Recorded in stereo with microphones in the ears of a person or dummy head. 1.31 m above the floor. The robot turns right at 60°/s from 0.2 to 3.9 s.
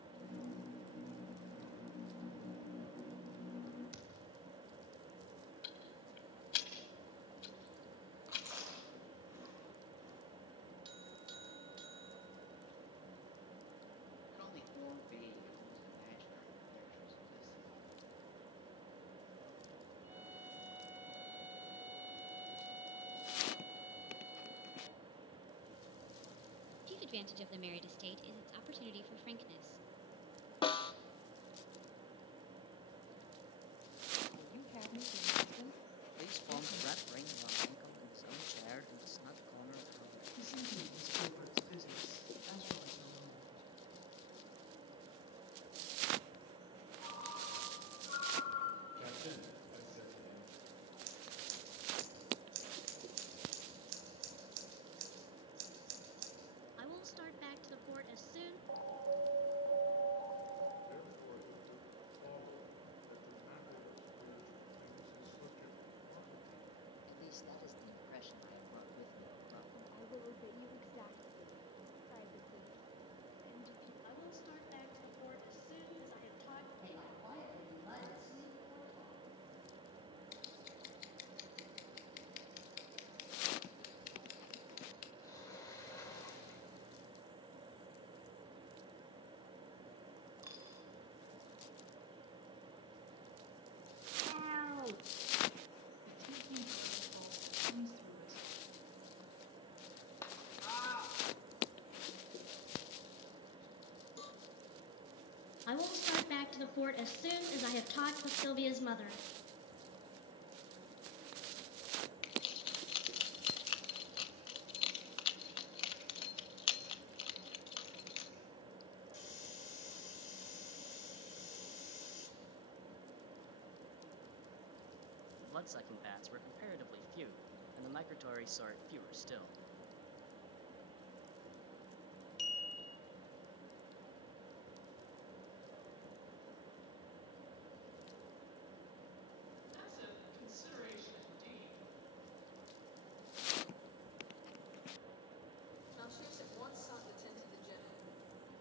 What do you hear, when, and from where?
3.9 s a thud: 50° right (ahead or behind), 2.5 m
5.6 s ticking: 60° left (ahead or behind), 2 m
8.3 s chewing: 20° right (ahead or behind), 10 m
10.8 s a buzzer: 25° right (ahead or behind), 1.4 m
14.3 s a man speaking: 60° left (ahead or behind), 2.5 m
20.0 s a violin: 5° right (ahead or behind), 0.6 m
26.9 s a woman speaking: 30° right (ahead or behind), 0.8 m
30.6 s a snare drum: 20° left (ahead or behind), 0.6 m
34.4 s a woman speaking: 25° left (ahead or behind), 2.5 m
36.2 s a man speaking: 55° left (ahead or behind), 0.6 m
40.4 s a woman speaking: 80° left, 6 m
47.0 s a ringtone: 40° left (ahead or behind), 2.5 m
49.0 s a man speaking: 40° right (ahead or behind), 7.5 m
51.1 s scissors: 70° right (ahead or behind), 3 m
56.8 s a woman speaking: 65° right (ahead or behind), 0.5 m
58.7 s an alarm: 75° right (ahead or behind), 2.0 m
60.9 s a man speaking: 55° left (ahead or behind), 4 m
67.1 s a man speaking: 80° left, 1.4 m
69.7 s a woman speaking: 20° left (ahead or behind), 0.5 m
74.0 s a woman speaking: 40° left (ahead or behind), 4 m
76.8 s a woman speaking: 10° right (ahead or behind), 8 m
80.3 s scissors: 50° left (ahead or behind), 2 m
85.2 s a sliding door: 15° left (ahead or behind), 5.5 m
90.4 s a dropped coin: 10° right (ahead or behind), 2.5 m
94.1 s a cat meowing: 25° right (ahead or behind), 1.0 m
96.1 s a woman speaking: 80° right, 3 m
100.2 s a scream: 15° left (ahead or behind), 2.5 m
104.2 s a cowbell: 25° left (ahead or behind), 1.0 m
105.7 s a woman speaking: 55° left (ahead or behind), 2 m
112.2 s keys jangling: 30° left (ahead or behind), 1.0 m
119.1 s a hiss: 35° left (ahead or behind), 2.0 m
125.4 s a man speaking: 70° right (ahead or behind), 0.6 m
132.4 s a clink: centre (ahead or behind), 0.6 m
139.7 s a woman speaking: 80° right, 7 m
146.0 s a woman speaking: 20° left (ahead or behind), 6 m